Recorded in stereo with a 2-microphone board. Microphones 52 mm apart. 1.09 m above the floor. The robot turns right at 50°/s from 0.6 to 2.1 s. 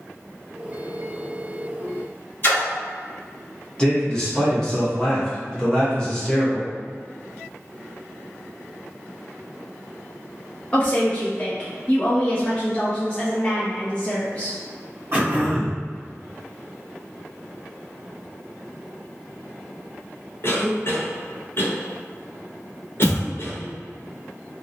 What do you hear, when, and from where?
2.4 s a splash: 40° left (ahead or behind), 1.0 m
3.8 s a man speaking: 15° left (ahead or behind), 0.8 m
10.7 s a woman speaking: 20° left (ahead or behind), 0.6 m
15.1 s throat clearing: 40° right (ahead or behind), 1.2 m
20.4 s a cough: 45° left (ahead or behind), 0.9 m
23.0 s a thud: 20° right (ahead or behind), 1.1 m